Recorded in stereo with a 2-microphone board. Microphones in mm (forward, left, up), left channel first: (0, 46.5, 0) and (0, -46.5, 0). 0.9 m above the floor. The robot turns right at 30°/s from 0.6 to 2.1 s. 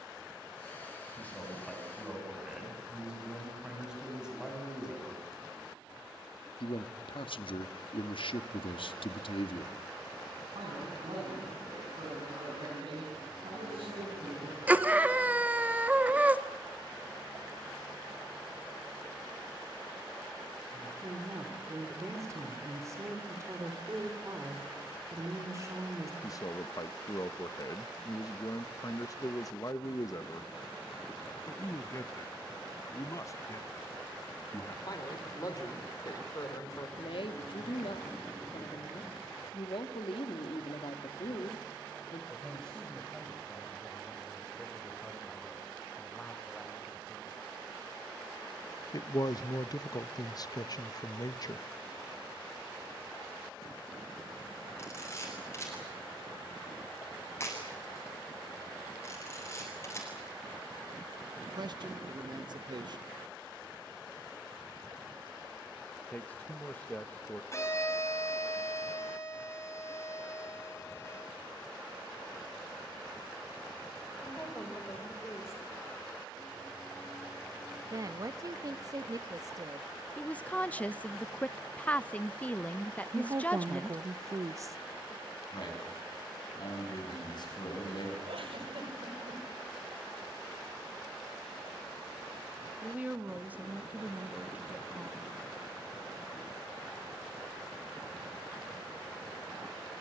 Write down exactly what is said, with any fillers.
He's not like grew up with it. He was in primary school with libraries or? He went passenger in the ship with us to Batavia. He saw the pipe through our forehead. He was going to primary school as lively as ever. But we will get there. We must get there. You have finally luxury for further and further. Nay, you do nothing. You won't believe me even about the food. It was more difficult than sketching from nature. The question of emancipation. Take two more steps toward... Then, what do you think Saint Nicholas did? He was conscious of the quick passing feeling that his he judgment... The golden fleece. Right. Now you're doing this for a little later. Julia rose and went to the window to get coffee.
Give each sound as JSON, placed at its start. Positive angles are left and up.
{"t": 1.2, "sound": "a man speaking", "side_deg": 20, "distance_m": 8.0}
{"t": 6.6, "sound": "a man speaking", "side_deg": 70, "distance_m": 1.4}
{"t": 10.6, "sound": "a man speaking", "side_deg": -85, "distance_m": 9.5}
{"t": 14.7, "sound": "a scream", "side_deg": -15, "distance_m": 1.5}
{"t": 20.7, "sound": "a woman speaking", "side_deg": -35, "distance_m": 3.0}
{"t": 26.2, "sound": "a man speaking", "side_deg": 40, "distance_m": 0.7}
{"t": 31.5, "sound": "a man speaking", "side_deg": 35, "distance_m": 0.5}
{"t": 34.9, "sound": "a man speaking", "side_deg": 40, "distance_m": 4.0}
{"t": 37.0, "sound": "a woman speaking", "side_deg": 70, "distance_m": 1.7}
{"t": 42.3, "sound": "a man speaking", "side_deg": 5, "distance_m": 4.0}
{"t": 48.9, "sound": "a man speaking", "side_deg": 45, "distance_m": 0.7}
{"t": 54.8, "sound": "a camera shutter", "side_deg": 30, "distance_m": 8.5}
{"t": 61.4, "sound": "a man speaking", "side_deg": -55, "distance_m": 1.2}
{"t": 66.1, "sound": "a man speaking", "side_deg": 20, "distance_m": 0.9}
{"t": 67.5, "sound": "a violin", "side_deg": 30, "distance_m": 4.0}
{"t": 74.2, "sound": "a woman speaking", "side_deg": 25, "distance_m": 3.5}
{"t": 77.9, "sound": "a woman speaking", "side_deg": -40, "distance_m": 0.8}
{"t": 80.2, "sound": "a woman speaking", "side_deg": 15, "distance_m": 0.5}
{"t": 83.1, "sound": "a woman speaking", "side_deg": -35, "distance_m": 0.6}
{"t": 85.5, "sound": "a man speaking", "side_deg": 50, "distance_m": 6.5}
{"t": 88.3, "sound": "a giggle", "side_deg": -75, "distance_m": 4.5}
{"t": 92.8, "sound": "a woman speaking", "side_deg": -15, "distance_m": 1.6}